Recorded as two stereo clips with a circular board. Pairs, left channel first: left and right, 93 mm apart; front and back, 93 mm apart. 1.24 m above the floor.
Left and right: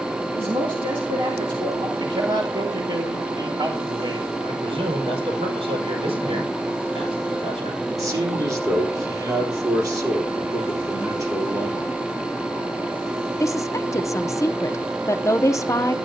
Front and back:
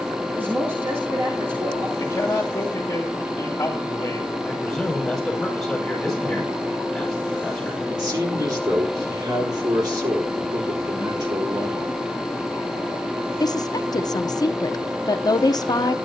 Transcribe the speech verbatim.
Is most trusted efforts go up? They cannot go to get out of the way, I presume. That's the purpose of your history. It seemed as though he had for a sort pulled a financial line. They suspected some secret, but though they spied,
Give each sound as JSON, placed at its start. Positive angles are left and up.
{"t": 0.3, "sound": "a woman speaking", "azimuth_deg": -115, "distance_m": 3.0}
{"t": 2.0, "sound": "a man speaking", "azimuth_deg": -60, "distance_m": 2.5}
{"t": 4.4, "sound": "a man speaking", "azimuth_deg": -85, "distance_m": 6.0}
{"t": 7.9, "sound": "a man speaking", "azimuth_deg": -140, "distance_m": 3.5}
{"t": 13.4, "sound": "a woman speaking", "azimuth_deg": 40, "distance_m": 0.9}